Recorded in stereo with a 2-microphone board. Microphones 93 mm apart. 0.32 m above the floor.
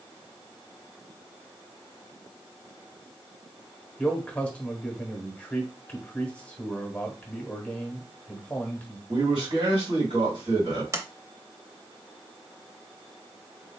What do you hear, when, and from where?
4.0 s a man speaking: 15° left (ahead or behind), 0.9 m
9.1 s a man speaking: 50° right (ahead or behind), 2 m
10.9 s a sliding door: 30° right (ahead or behind), 0.6 m